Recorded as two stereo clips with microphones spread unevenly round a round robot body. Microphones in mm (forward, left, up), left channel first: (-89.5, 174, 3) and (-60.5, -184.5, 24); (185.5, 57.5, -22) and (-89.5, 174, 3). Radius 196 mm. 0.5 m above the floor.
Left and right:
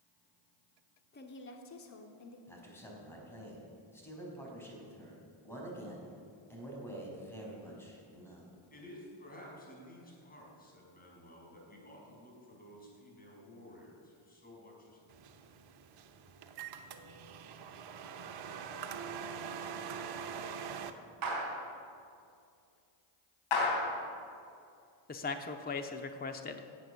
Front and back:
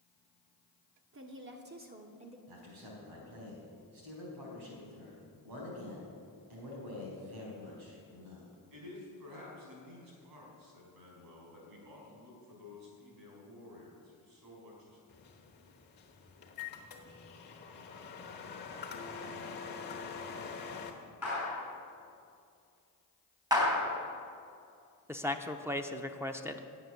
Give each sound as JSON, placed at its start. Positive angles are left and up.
{"t": 1.1, "sound": "a woman speaking", "azimuth_deg": 140, "distance_m": 1.2}
{"t": 2.5, "sound": "a man speaking", "azimuth_deg": 180, "distance_m": 4.0}
{"t": 8.7, "sound": "a man speaking", "azimuth_deg": 160, "distance_m": 4.5}
{"t": 15.1, "sound": "a microwave", "azimuth_deg": -80, "distance_m": 0.8}
{"t": 21.2, "sound": "a clap", "azimuth_deg": -120, "distance_m": 4.0}
{"t": 23.5, "sound": "a clap", "azimuth_deg": 80, "distance_m": 3.5}
{"t": 25.1, "sound": "a man speaking", "azimuth_deg": 75, "distance_m": 0.7}